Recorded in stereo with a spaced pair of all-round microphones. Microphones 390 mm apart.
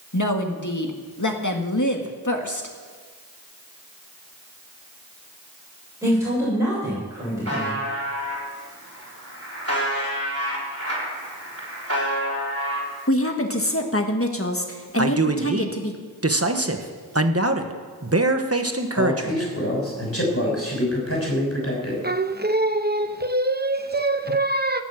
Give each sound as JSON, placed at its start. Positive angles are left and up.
{"t": 0.1, "sound": "a woman speaking", "side_deg": 45, "distance_m": 1.9}
{"t": 6.0, "sound": "a man speaking", "side_deg": -5, "distance_m": 7.0}
{"t": 7.5, "sound": "a buzzer", "side_deg": -35, "distance_m": 4.0}
{"t": 13.1, "sound": "a woman speaking", "side_deg": 35, "distance_m": 1.6}
{"t": 15.0, "sound": "a man speaking", "side_deg": -35, "distance_m": 1.3}
{"t": 19.0, "sound": "a man speaking", "side_deg": 35, "distance_m": 6.0}
{"t": 22.0, "sound": "singing", "side_deg": -25, "distance_m": 0.7}